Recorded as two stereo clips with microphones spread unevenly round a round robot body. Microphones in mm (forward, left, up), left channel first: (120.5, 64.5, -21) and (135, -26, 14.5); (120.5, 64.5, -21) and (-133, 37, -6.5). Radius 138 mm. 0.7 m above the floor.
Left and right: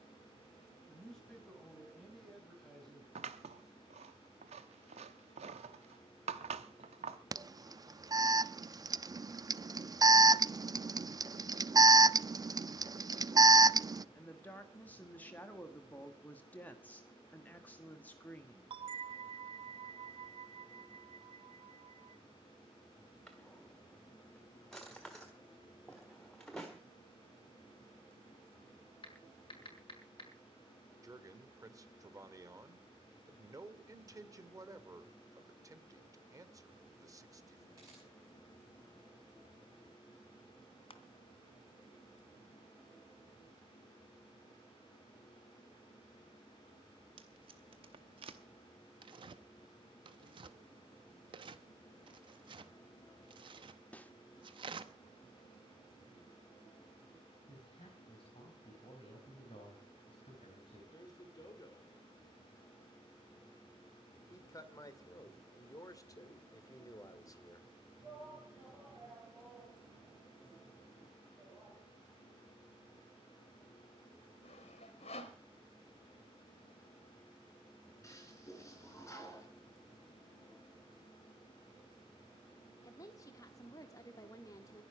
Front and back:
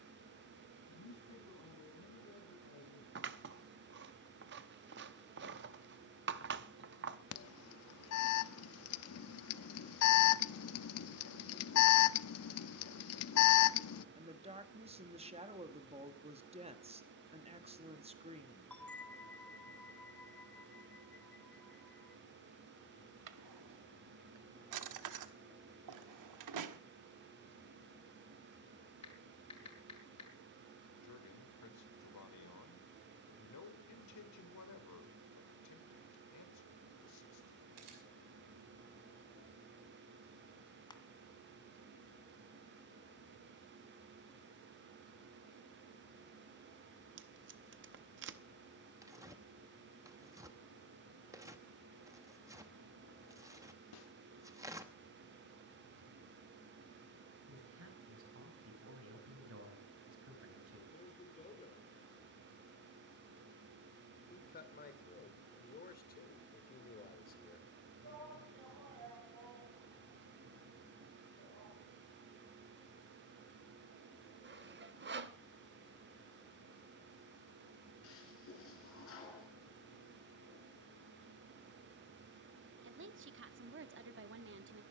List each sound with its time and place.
0.9 s a man speaking: 15° left, 5 m
3.1 s scissors: 120° right, 0.6 m
7.3 s an alarm: 20° right, 0.6 m
14.2 s a woman speaking: 125° left, 1.4 m
18.7 s a bell: 70° right, 0.8 m
23.3 s a drawer: straight behind, 1.1 m
29.0 s typing on a keyboard: 75° left, 6.5 m
31.0 s a man speaking: 20° right, 2 m
37.8 s a camera shutter: 160° right, 5 m
40.9 s crushing: 80° left, 2.5 m
47.2 s tape being pulled: 135° right, 0.8 m
49.0 s tearing paper: 100° right, 0.9 m
53.9 s a snare drum: 25° left, 1.1 m
57.5 s a man speaking: 155° left, 5 m
60.9 s a man speaking: 65° left, 2.5 m
64.3 s a man speaking: 60° left, 2.5 m
68.0 s a shout: 170° right, 5.5 m
74.4 s sawing: 140° left, 1.0 m
78.0 s a toilet flushing: 40° left, 5 m
82.8 s a woman speaking: 145° left, 1.0 m